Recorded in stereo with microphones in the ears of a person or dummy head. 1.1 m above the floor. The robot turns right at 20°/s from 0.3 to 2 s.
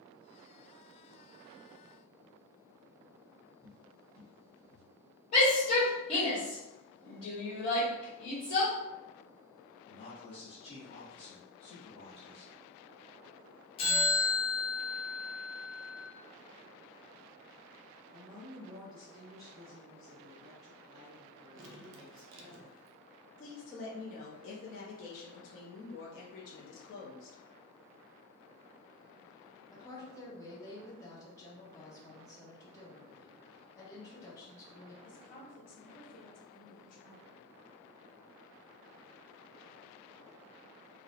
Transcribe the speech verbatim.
Mister Penis, do you like pizza? Nautilus's chief officer supervises. Among the more distinguished visitors in the electric line, please to let me know if the navigation between New York and Richmond is closed. A part of their way lay with that of General Boswell and Senator Dilworthy, and introductions were made. As conflicts and perfect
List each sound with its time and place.
3.6 s a cupboard door: 20° right (ahead or behind), 1.1 m
5.3 s a shout: 35° left (ahead or behind), 1.1 m
9.9 s a man speaking: 40° left (ahead or behind), 0.8 m
13.8 s a bell: 30° left (ahead or behind), 0.8 m
18.1 s a woman speaking: 20° right (ahead or behind), 0.8 m
21.6 s dripping: 70° right (ahead or behind), 0.6 m
23.4 s a woman speaking: 40° left (ahead or behind), 0.5 m
29.7 s a woman speaking: 20° left (ahead or behind), 0.9 m
35.0 s a woman speaking: 45° left (ahead or behind), 1.0 m